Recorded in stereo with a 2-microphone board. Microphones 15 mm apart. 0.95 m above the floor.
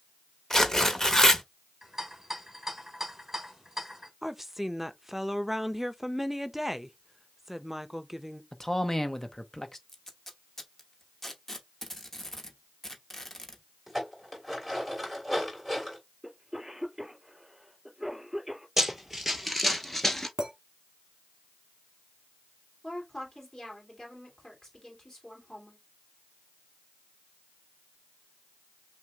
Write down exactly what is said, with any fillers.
"I've seen that fellow around here for many a day," said Michael, giving a tall man with a perplexed... Four o'clock is the hour. The government clerks begin to swarm homeward.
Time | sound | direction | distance
0.5 | tearing paper | 35° left (ahead or behind) | 0.8 m
1.8 | a rattle | 15° right (ahead or behind) | 1.1 m
4.2 | a woman speaking | 15° right (ahead or behind) | 0.5 m
8.5 | a man speaking | 20° left (ahead or behind) | 0.7 m
9.9 | tape being pulled | 20° left (ahead or behind) | 1.0 m
13.9 | dishes clattering | centre (ahead or behind) | 3 m
16.2 | a cough | 30° right (ahead or behind) | 3 m
18.8 | running footsteps | 10° right (ahead or behind) | 1.5 m
20.4 | a clink | 50° right (ahead or behind) | 1.2 m
22.8 | a woman speaking | 35° left (ahead or behind) | 2.5 m